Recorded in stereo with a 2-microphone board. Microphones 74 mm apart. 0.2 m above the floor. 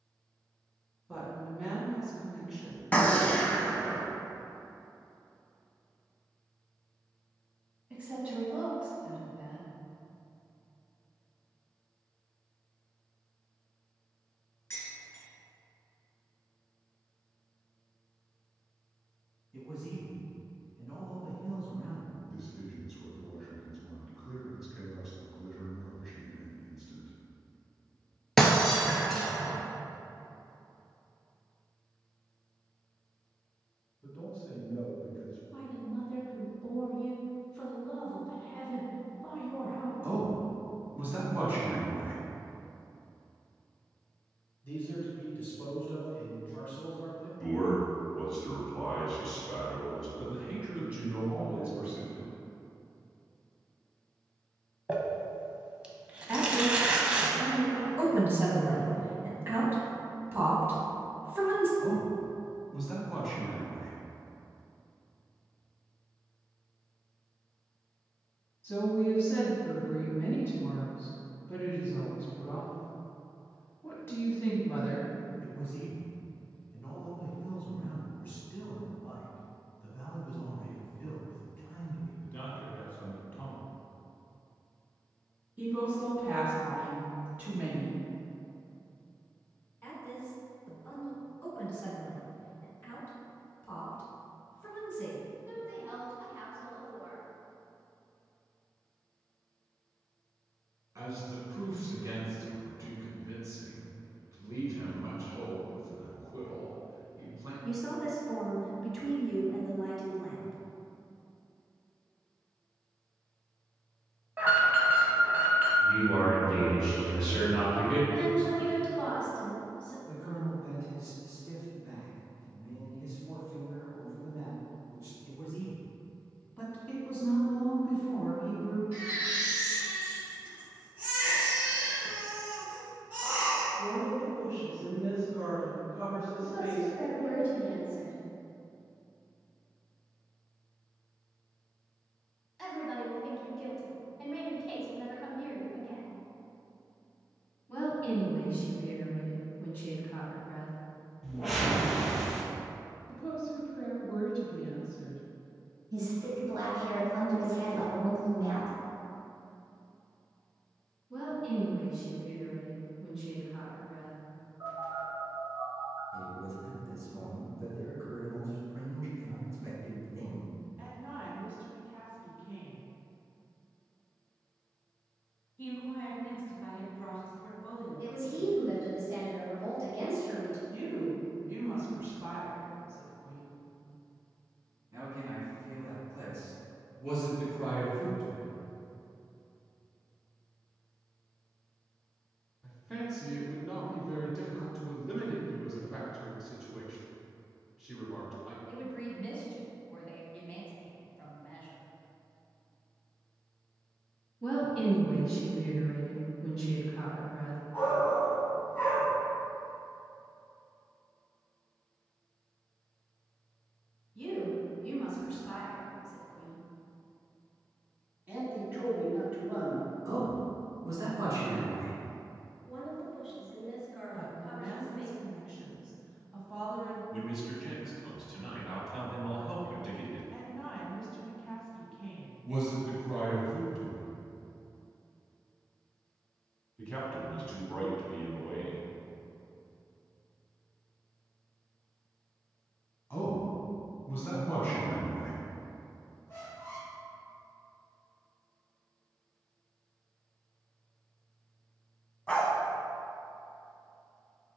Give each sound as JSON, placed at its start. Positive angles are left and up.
{"t": 1.1, "sound": "a woman speaking", "side_deg": -5, "distance_m": 1.7}
{"t": 2.9, "sound": "a gunshot", "side_deg": 20, "distance_m": 0.6}
{"t": 7.9, "sound": "a woman speaking", "side_deg": -15, "distance_m": 1.4}
{"t": 14.7, "sound": "dishes clattering", "side_deg": 35, "distance_m": 1.8}
{"t": 19.5, "sound": "a man speaking", "side_deg": -5, "distance_m": 1.3}
{"t": 22.3, "sound": "a man speaking", "side_deg": -5, "distance_m": 1.5}
{"t": 28.4, "sound": "breaking glass", "side_deg": 5, "distance_m": 1.1}
{"t": 34.0, "sound": "a man speaking", "side_deg": 20, "distance_m": 1.3}
{"t": 35.5, "sound": "a woman speaking", "side_deg": 15, "distance_m": 1.7}
{"t": 40.0, "sound": "a man speaking", "side_deg": -25, "distance_m": 1.1}
{"t": 44.6, "sound": "a man speaking", "side_deg": 25, "distance_m": 1.3}
{"t": 47.4, "sound": "a man speaking", "side_deg": 5, "distance_m": 1.4}
{"t": 50.2, "sound": "a man speaking", "side_deg": -20, "distance_m": 1.5}
{"t": 54.9, "sound": "crumpling", "side_deg": -15, "distance_m": 0.5}
{"t": 56.3, "sound": "a woman speaking", "side_deg": -30, "distance_m": 1.1}
{"t": 61.8, "sound": "a man speaking", "side_deg": 0, "distance_m": 1.1}
{"t": 68.6, "sound": "a woman speaking", "side_deg": 35, "distance_m": 1.4}
{"t": 75.4, "sound": "a man speaking", "side_deg": 25, "distance_m": 1.2}
{"t": 82.2, "sound": "a man speaking", "side_deg": 30, "distance_m": 1.1}
{"t": 85.6, "sound": "a woman speaking", "side_deg": -25, "distance_m": 1.2}
{"t": 89.8, "sound": "a woman speaking", "side_deg": 30, "distance_m": 1.5}
{"t": 95.5, "sound": "a woman speaking", "side_deg": -35, "distance_m": 1.4}
{"t": 101.0, "sound": "a man speaking", "side_deg": -50, "distance_m": 1.7}
{"t": 107.6, "sound": "a woman speaking", "side_deg": 0, "distance_m": 1.1}
{"t": 114.4, "sound": "an alarm", "side_deg": -25, "distance_m": 0.7}
{"t": 115.8, "sound": "a man speaking", "side_deg": 10, "distance_m": 1.5}
{"t": 118.1, "sound": "a woman speaking", "side_deg": 15, "distance_m": 1.1}
{"t": 120.0, "sound": "a man speaking", "side_deg": -40, "distance_m": 2.0}
{"t": 125.2, "sound": "a man speaking", "side_deg": 30, "distance_m": 1.1}
{"t": 126.6, "sound": "a woman speaking", "side_deg": 25, "distance_m": 1.6}
{"t": 128.9, "sound": "a baby crying", "side_deg": -25, "distance_m": 2.0}
{"t": 133.8, "sound": "a woman speaking", "side_deg": -30, "distance_m": 1.9}
{"t": 136.4, "sound": "a woman speaking", "side_deg": -20, "distance_m": 1.7}
{"t": 142.6, "sound": "a woman speaking", "side_deg": 0, "distance_m": 1.3}
{"t": 147.7, "sound": "a woman speaking", "side_deg": 25, "distance_m": 1.1}
{"t": 151.2, "sound": "a whoosh", "side_deg": 0, "distance_m": 0.9}
{"t": 153.1, "sound": "a woman speaking", "side_deg": 10, "distance_m": 1.0}
{"t": 155.9, "sound": "a woman speaking", "side_deg": -60, "distance_m": 2.0}
{"t": 161.1, "sound": "a woman speaking", "side_deg": -5, "distance_m": 1.8}
{"t": 164.6, "sound": "a phone buzzing", "side_deg": -40, "distance_m": 1.7}
{"t": 166.1, "sound": "a man speaking", "side_deg": -45, "distance_m": 1.6}
{"t": 170.8, "sound": "a woman speaking", "side_deg": -25, "distance_m": 1.3}
{"t": 175.6, "sound": "a woman speaking", "side_deg": 25, "distance_m": 1.2}
{"t": 178.0, "sound": "a woman speaking", "side_deg": -40, "distance_m": 1.4}
{"t": 180.7, "sound": "a woman speaking", "side_deg": -35, "distance_m": 1.4}
{"t": 184.9, "sound": "a man speaking", "side_deg": -40, "distance_m": 2.0}
{"t": 187.0, "sound": "a man speaking", "side_deg": 5, "distance_m": 1.9}
{"t": 192.6, "sound": "a man speaking", "side_deg": 5, "distance_m": 1.2}
{"t": 198.7, "sound": "a woman speaking", "side_deg": 20, "distance_m": 1.0}
{"t": 204.4, "sound": "a woman speaking", "side_deg": 5, "distance_m": 1.0}
{"t": 207.7, "sound": "a shout", "side_deg": 25, "distance_m": 1.0}
{"t": 214.2, "sound": "a woman speaking", "side_deg": 15, "distance_m": 1.6}
{"t": 218.3, "sound": "a man speaking", "side_deg": -30, "distance_m": 1.1}
{"t": 220.1, "sound": "a man speaking", "side_deg": -50, "distance_m": 1.9}
{"t": 222.7, "sound": "a woman speaking", "side_deg": 0, "distance_m": 1.5}
{"t": 224.1, "sound": "a woman speaking", "side_deg": -10, "distance_m": 1.5}
{"t": 227.1, "sound": "a man speaking", "side_deg": -5, "distance_m": 1.2}
{"t": 230.3, "sound": "a woman speaking", "side_deg": 5, "distance_m": 1.0}
{"t": 232.4, "sound": "a man speaking", "side_deg": -10, "distance_m": 1.4}
{"t": 236.8, "sound": "a man speaking", "side_deg": 15, "distance_m": 1.1}
{"t": 243.1, "sound": "a man speaking", "side_deg": 30, "distance_m": 1.4}
{"t": 246.3, "sound": "a squeak", "side_deg": 30, "distance_m": 1.8}
{"t": 252.3, "sound": "a dog barking", "side_deg": 15, "distance_m": 0.6}